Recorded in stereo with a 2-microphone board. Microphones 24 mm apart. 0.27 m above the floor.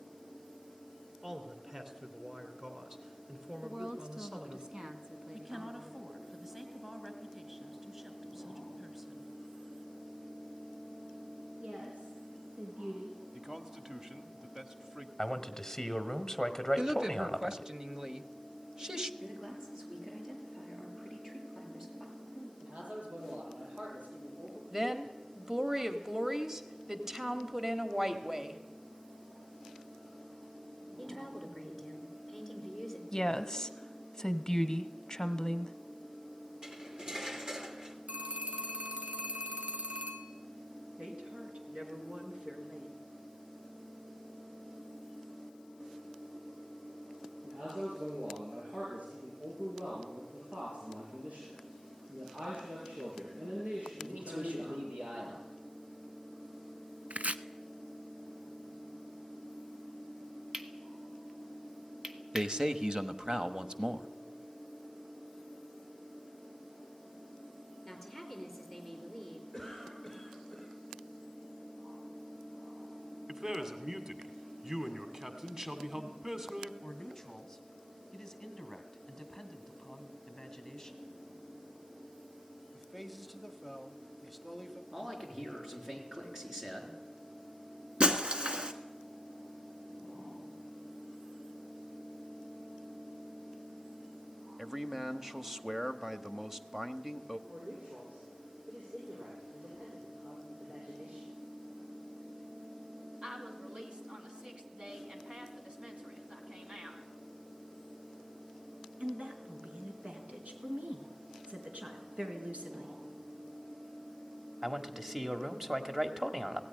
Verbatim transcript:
All of them pass through the wire gauze and form a group on the summit. We cannot afford, for the sake of our reputations, to shelter such a person. Yes, His Beauty. The Constitution, the best frig... I wanted to see your room so I could write Pony on it. Questioningly. Shish! Through the glasses, we could identify our pretty tree climbers. Then, glory of glories, the town put in a white way. He traveled a great deal, painting views and... Yes, said Beauty, trembling. Faint heart never won fair lady. As I was going along, my heart was overwhelmed with the thoughts of my condition, and that I should have children, and a nation... We too should leave the island. They say he's on the prowl once more. Not to happiness, as they may believe. If there is a mutiny, you and your captain shall be held personally or neutrals. It is indirect and dependent upon imagination. With faces to the foe, they slowly... All I could hear are some faint clicks, he said. Every man shall swear by the most binding oath. Or neutrals. It is indirect and dependent upon imagination. I was released on the sixth day and passed the dispensary as I came out. And that will be an advantage for me, said the child very lucidly. I wanted to see your room so I could write Tony on it.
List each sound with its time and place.
1.2 s a man speaking: 30° right (ahead or behind), 2.5 m
3.6 s a woman speaking: 35° right (ahead or behind), 2 m
5.3 s a woman speaking: 15° right (ahead or behind), 3 m
11.6 s a woman speaking: 65° right (ahead or behind), 4 m
13.3 s a man speaking: 25° right (ahead or behind), 1.5 m
15.2 s a man speaking: 20° left (ahead or behind), 1.5 m
16.8 s a woman speaking: 30° right (ahead or behind), 1.1 m
19.2 s a woman speaking: 20° right (ahead or behind), 5.5 m
22.6 s a man speaking: 70° right (ahead or behind), 9 m
24.7 s a woman speaking: 20° right (ahead or behind), 1.4 m
31.0 s a woman speaking: centre (ahead or behind), 4.5 m
33.1 s a woman speaking: 30° left (ahead or behind), 1.0 m
36.6 s cutlery clinking: 35° right (ahead or behind), 3 m
38.1 s a phone ringing: 60° right (ahead or behind), 1.9 m
41.0 s a woman speaking: 50° right (ahead or behind), 4 m
47.4 s a man speaking: 70° right (ahead or behind), 6 m
54.0 s a man speaking: 75° right (ahead or behind), 7.5 m
57.1 s chopping: 80° right, 0.7 m
60.5 s cutlery clinking: 25° right (ahead or behind), 1.4 m
62.3 s a man speaking: 35° right (ahead or behind), 1.2 m
67.8 s a woman speaking: centre (ahead or behind), 4 m
69.5 s a cough: 5° left (ahead or behind), 4.5 m
73.3 s a man speaking: 25° right (ahead or behind), 1.8 m
76.8 s a man speaking: 25° left (ahead or behind), 2 m
82.7 s a man speaking: 5° right (ahead or behind), 1.1 m
84.9 s a man speaking: 20° right (ahead or behind), 4 m
88.0 s breaking glass: 45° right (ahead or behind), 1.5 m
94.6 s a man speaking: 20° right (ahead or behind), 0.9 m
97.5 s a man speaking: 85° right, 9 m
103.2 s a woman speaking: 50° right (ahead or behind), 2.5 m
109.0 s a woman speaking: 65° right (ahead or behind), 4 m
114.6 s a man speaking: 20° right (ahead or behind), 1.6 m